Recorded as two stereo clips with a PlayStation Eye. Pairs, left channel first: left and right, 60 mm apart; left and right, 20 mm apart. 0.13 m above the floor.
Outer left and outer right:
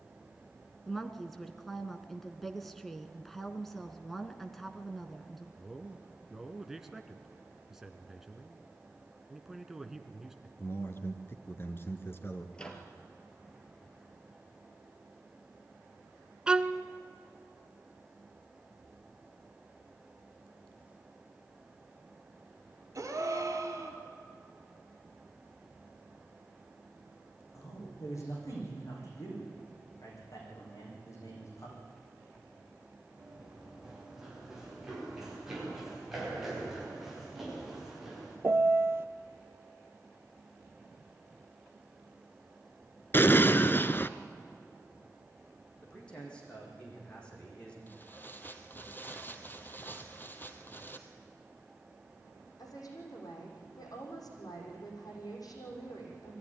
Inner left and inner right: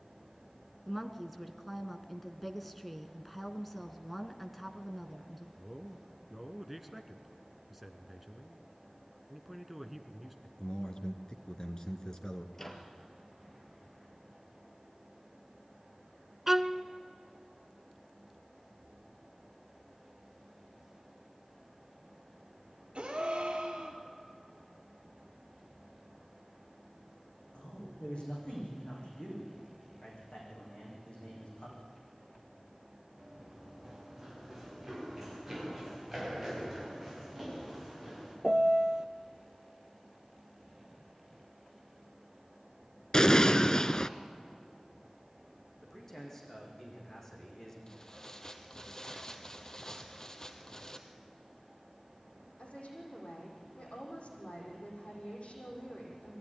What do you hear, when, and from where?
0.9 s a woman speaking: 5° left (ahead or behind), 1.3 m
5.6 s a man speaking: 5° right (ahead or behind), 1.3 m
10.6 s a man speaking: 35° left (ahead or behind), 1.8 m
12.5 s a microwave: 15° left (ahead or behind), 2 m
16.5 s a violin: 15° right (ahead or behind), 0.6 m
22.9 s a gasp: 55° right (ahead or behind), 2.5 m
27.5 s a man speaking: 50° left (ahead or behind), 9 m
33.2 s running footsteps: 10° right (ahead or behind), 7 m; by 38.3 s centre (ahead or behind), 10 m
38.4 s a piano: 40° right (ahead or behind), 0.6 m
43.1 s an explosion: 35° left (ahead or behind), 0.7 m
45.8 s a man speaking: 15° left (ahead or behind), 6.5 m
47.9 s tearing paper: 30° left (ahead or behind), 1.6 m
52.6 s a woman speaking: 70° left (ahead or behind), 7 m